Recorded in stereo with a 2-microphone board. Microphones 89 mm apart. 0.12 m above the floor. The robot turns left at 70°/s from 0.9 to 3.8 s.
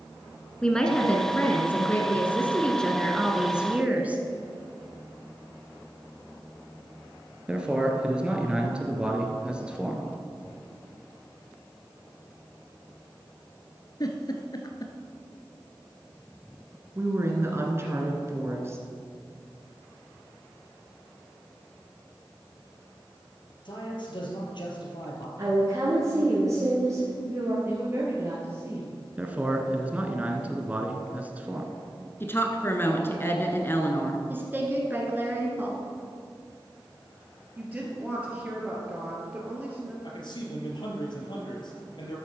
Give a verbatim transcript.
We might have been friends and greatly assisted each other all these years. Therefore, it is not united to the body as its form. We were in the uncharted forest. Science does not justify... I will come and see you as soon as you are... They were very glad to see you. Therefore, it is not united to the body as its form. He talked for a moment to Edna and Eleanor. Disfigured by glaring fall. You didn't want to hear about God, but only to know... I could see them in hundreds and hundreds, and there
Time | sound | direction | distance
0.6 | a woman speaking | 10° left (ahead or behind) | 1.3 m
7.5 | a man speaking | 10° right (ahead or behind) | 1.5 m
14.0 | a giggle | 45° left (ahead or behind) | 1.1 m
16.9 | a woman speaking | 30° right (ahead or behind) | 1.7 m
23.6 | a man speaking | 60° left (ahead or behind) | 3 m
25.4 | a woman speaking | 45° right (ahead or behind) | 3 m
27.6 | a woman speaking | 25° right (ahead or behind) | 2 m
29.2 | a man speaking | 15° right (ahead or behind) | 1.2 m
32.2 | a woman speaking | 25° left (ahead or behind) | 1.3 m
34.3 | a woman speaking | 20° right (ahead or behind) | 1.9 m
37.6 | a woman speaking | 20° right (ahead or behind) | 2.5 m
40.0 | a man speaking | 60° left (ahead or behind) | 2.5 m